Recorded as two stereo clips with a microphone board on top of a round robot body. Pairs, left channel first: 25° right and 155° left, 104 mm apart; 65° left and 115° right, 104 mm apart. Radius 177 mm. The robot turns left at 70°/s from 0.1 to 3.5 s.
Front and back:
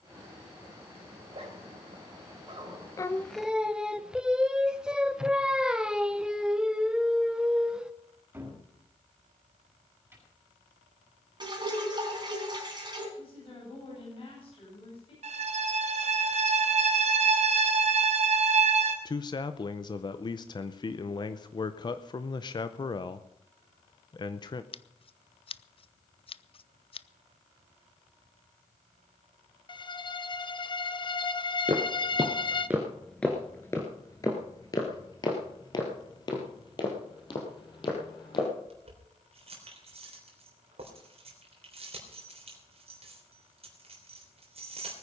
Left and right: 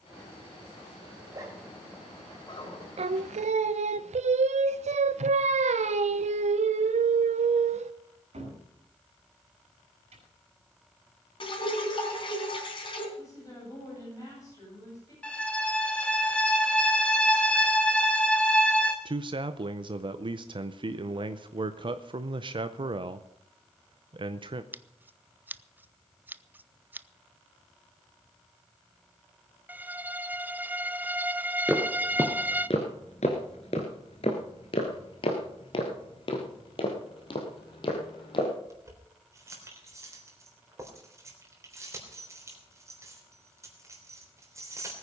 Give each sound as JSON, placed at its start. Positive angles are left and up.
{"t": 1.2, "sound": "a zipper", "azimuth_deg": -155, "distance_m": 3.0}
{"t": 3.0, "sound": "singing", "azimuth_deg": -80, "distance_m": 0.5}
{"t": 8.3, "sound": "a cupboard door", "azimuth_deg": -130, "distance_m": 6.5}
{"t": 11.4, "sound": "dripping", "azimuth_deg": 110, "distance_m": 4.0}
{"t": 13.2, "sound": "a woman speaking", "azimuth_deg": 10, "distance_m": 9.0}
{"t": 15.2, "sound": "a violin", "azimuth_deg": 150, "distance_m": 0.9}
{"t": 19.1, "sound": "a man speaking", "azimuth_deg": -70, "distance_m": 0.7}
{"t": 24.7, "sound": "scissors", "azimuth_deg": -40, "distance_m": 0.7}
{"t": 29.7, "sound": "a violin", "azimuth_deg": -45, "distance_m": 0.7}
{"t": 31.7, "sound": "footsteps", "azimuth_deg": 160, "distance_m": 1.2}
{"t": 38.6, "sound": "keys jangling", "azimuth_deg": -175, "distance_m": 3.5}